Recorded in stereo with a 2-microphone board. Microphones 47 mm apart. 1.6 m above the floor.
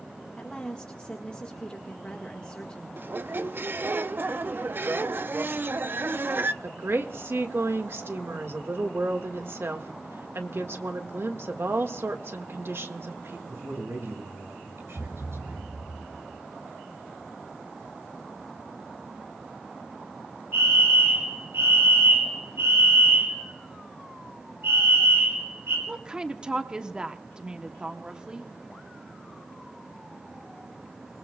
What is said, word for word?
"At last," said Missus Peterkin, rather uncertainly. "A great sea-going steamer is a little world in itself, and gives one a glimpse of all sorts and conditions of people." Before the radio went off, Mister Shanks was speaking. "What kind of talk is that?" demanded Thong roughly.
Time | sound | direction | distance
0.4 | a woman speaking | 25° left (ahead or behind) | 1.6 m
3.0 | a squeak | 45° right (ahead or behind) | 0.6 m
6.6 | a woman speaking | 55° right (ahead or behind) | 1.7 m
13.5 | a man speaking | 60° right (ahead or behind) | 6.5 m
14.9 | a thud | 55° right (ahead or behind) | 2 m
20.5 | a fire alarm | 60° right (ahead or behind) | 5 m
25.9 | a woman speaking | 15° right (ahead or behind) | 0.9 m